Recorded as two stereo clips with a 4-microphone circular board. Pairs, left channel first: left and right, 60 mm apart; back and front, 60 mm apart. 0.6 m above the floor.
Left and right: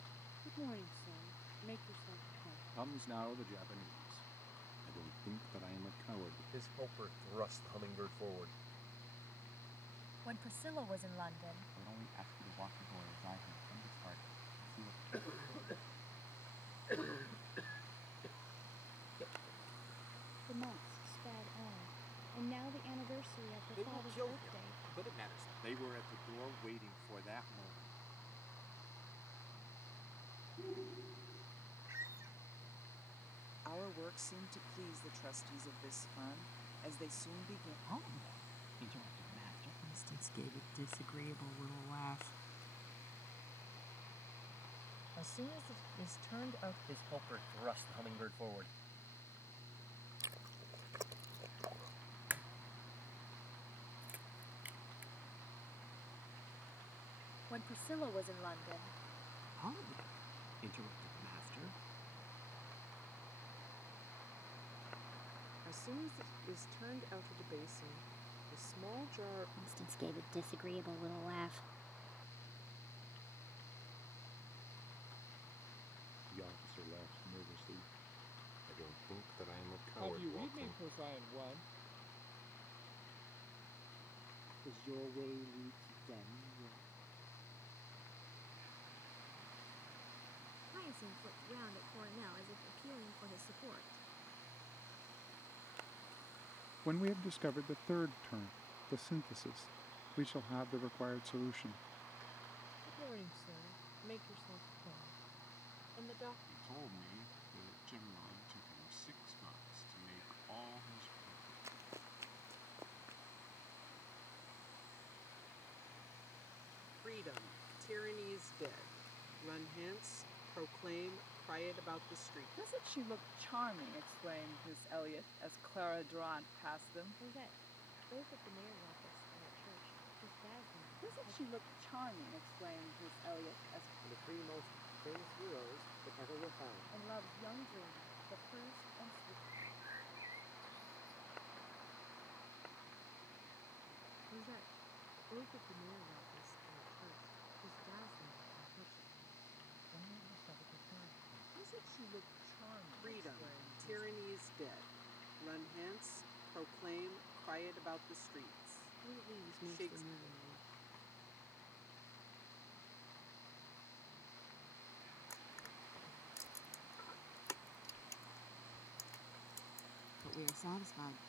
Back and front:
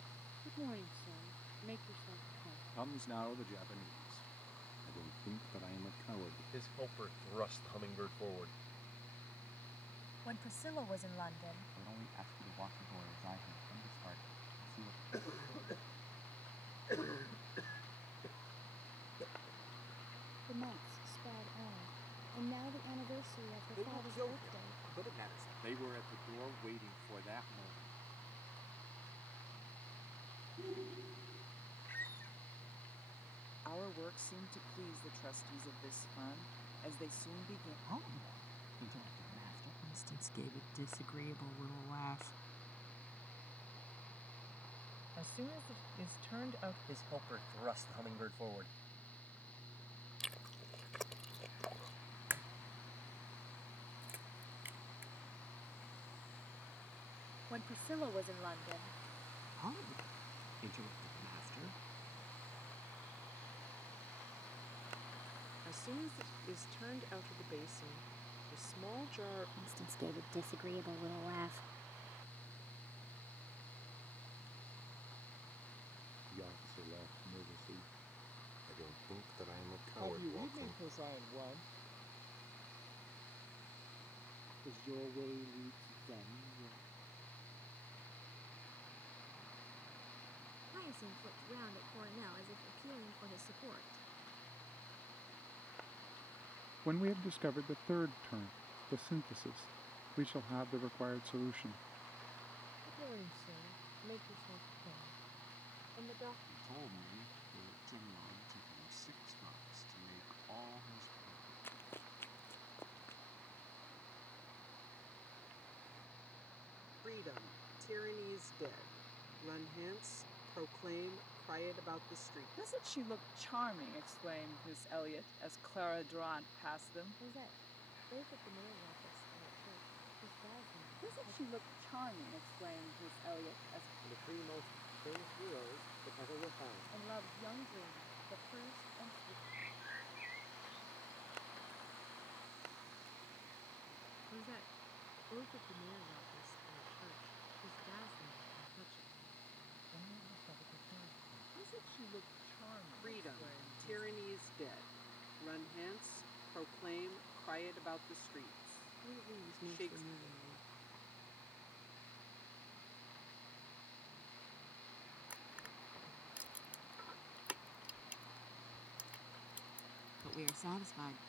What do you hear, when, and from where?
0.5 s a woman speaking: 55° left
2.8 s a man speaking: 130° right
4.8 s a man speaking: 175° right
6.5 s a man speaking: 110° right
10.2 s a woman speaking: 140° right
11.8 s a man speaking: 45° right
15.1 s a cough: 150° left
20.5 s a woman speaking: 15° right
23.8 s a man speaking: 5° right
25.6 s a man speaking: straight ahead
30.6 s a shout: 20° left
31.9 s a squeak: 125° right
33.6 s a woman speaking: 160° left
37.9 s a woman speaking: 15° right
39.8 s a woman speaking: 135° left
45.2 s a woman speaking: 60° left
46.9 s a man speaking: 35° right
50.2 s chewing: 95° right
52.3 s a crack: 40° right
57.5 s a woman speaking: 50° left
59.6 s a woman speaking: 35° right
65.7 s a woman speaking: 80° right
69.6 s a woman speaking: 20° right
76.3 s a man speaking: 10° right
78.7 s a man speaking: 25° left
80.0 s a woman speaking: 30° right
84.6 s a man speaking: 25° right
90.7 s a woman speaking: 45° right
96.8 s a man speaking: 15° left
102.9 s a woman speaking: straight ahead
106.5 s a man speaking: 15° right
111.6 s running footsteps: 130° right; by 113.2 s 135° right
117.0 s a woman speaking: 10° right
122.6 s a woman speaking: 75° right
127.2 s a woman speaking: 20° right
131.0 s a woman speaking: 30° right
134.0 s a man speaking: 165° left
136.9 s a woman speaking: 110° left
139.4 s a bird: 75° right
144.3 s a woman speaking: 100° right
149.9 s a man speaking: 5° left
151.6 s a woman speaking: 120° right
153.0 s a woman speaking: 120° right
159.0 s a woman speaking: straight ahead
165.3 s crushing: 65° left
170.2 s a woman speaking: 80° left